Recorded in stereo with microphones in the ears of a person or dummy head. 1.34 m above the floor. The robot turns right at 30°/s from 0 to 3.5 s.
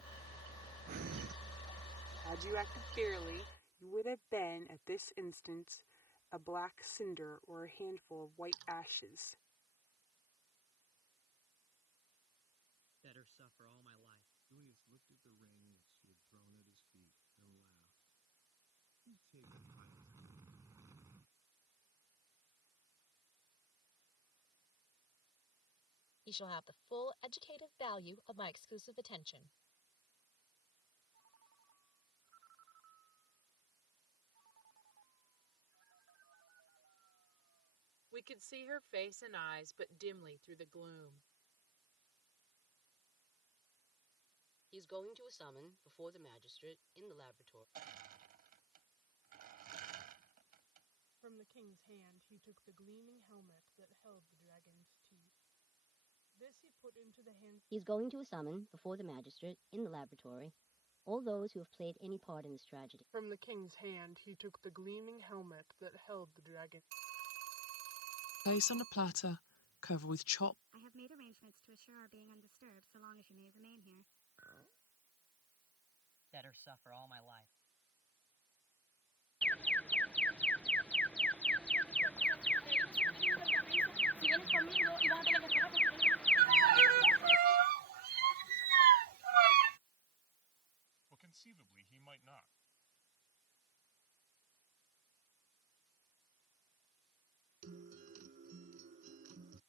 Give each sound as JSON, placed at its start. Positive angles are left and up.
{"t": 0.9, "sound": "breathing", "side_deg": -45}
{"t": 2.2, "sound": "a woman speaking", "azimuth_deg": -25}
{"t": 8.5, "sound": "a splash", "side_deg": -85}
{"t": 13.0, "sound": "a man speaking", "side_deg": -35}
{"t": 14.5, "sound": "a man speaking", "side_deg": -65}
{"t": 19.4, "sound": "an explosion", "side_deg": -15}
{"t": 26.3, "sound": "a woman speaking", "side_deg": 25}
{"t": 31.1, "sound": "a ringtone", "side_deg": -85}
{"t": 38.1, "sound": "a woman speaking", "side_deg": -65}
{"t": 44.7, "sound": "a woman speaking", "side_deg": 5}
{"t": 47.8, "sound": "crushing", "side_deg": -45}
{"t": 51.2, "sound": "a woman speaking", "side_deg": -70}
{"t": 57.7, "sound": "a woman speaking", "side_deg": 5}
{"t": 63.1, "sound": "a woman speaking", "side_deg": -25}
{"t": 66.9, "sound": "a phone ringing", "side_deg": -80}
{"t": 68.5, "sound": "a woman speaking", "side_deg": 85}
{"t": 70.7, "sound": "a woman speaking", "side_deg": -50}
{"t": 74.4, "sound": "a clink", "side_deg": -15}
{"t": 76.3, "sound": "a man speaking", "side_deg": -10}
{"t": 79.4, "sound": "an alarm", "side_deg": 5}
{"t": 86.4, "sound": "a violin", "side_deg": -50}
{"t": 91.1, "sound": "a man speaking", "side_deg": 0}
{"t": 97.6, "sound": "a guitar", "side_deg": -45}